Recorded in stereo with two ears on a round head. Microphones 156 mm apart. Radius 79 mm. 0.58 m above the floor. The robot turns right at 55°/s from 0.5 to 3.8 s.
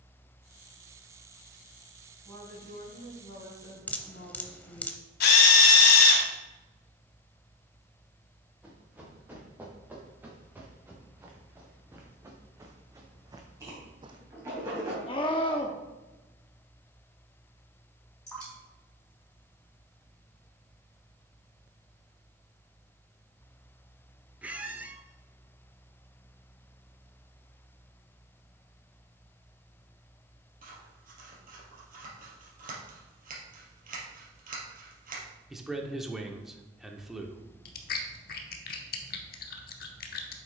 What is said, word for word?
While the Jordan was relatively knowledge-based, he spread his wings and flew.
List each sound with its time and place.
2.2 s a woman speaking: 20° left, 3.5 m; by 4.9 s 105° left, 3.5 m
3.9 s dripping: 10° left (ahead or behind), 0.6 m
5.2 s a drill: 65° left (ahead or behind), 1.6 m
8.6 s running footsteps: 10° right (ahead or behind), 3.5 m; by 14.2 s 30° right (ahead or behind), 1.1 m
13.6 s a whoosh: 15° right (ahead or behind), 3.5 m
15.1 s a scream: 30° left (ahead or behind), 0.8 m
18.3 s dripping: 5° left (ahead or behind), 4 m
24.4 s a squeak: 10° right (ahead or behind), 0.8 m
30.6 s scissors: 55° right (ahead or behind), 3 m
35.5 s a man speaking: 5° right (ahead or behind), 1.1 m
37.6 s chewing: 55° left (ahead or behind), 1.0 m